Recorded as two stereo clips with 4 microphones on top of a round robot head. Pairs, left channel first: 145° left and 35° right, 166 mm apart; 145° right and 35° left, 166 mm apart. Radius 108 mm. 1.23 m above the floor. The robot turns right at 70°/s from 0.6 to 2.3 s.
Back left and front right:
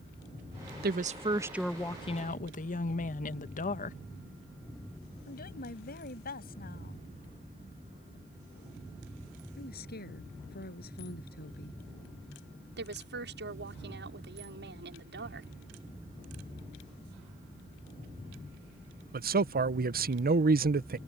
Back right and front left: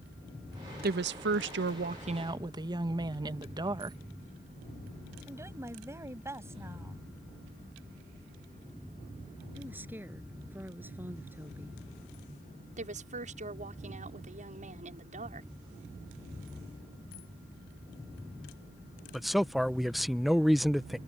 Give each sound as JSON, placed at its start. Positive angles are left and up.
{"t": 0.8, "sound": "a woman speaking", "azimuth_deg": 0}
{"t": 5.3, "sound": "a woman speaking", "azimuth_deg": 110}
{"t": 9.6, "sound": "a woman speaking", "azimuth_deg": 115}
{"t": 12.8, "sound": "a woman speaking", "azimuth_deg": -15}
{"t": 19.1, "sound": "a man speaking", "azimuth_deg": -55}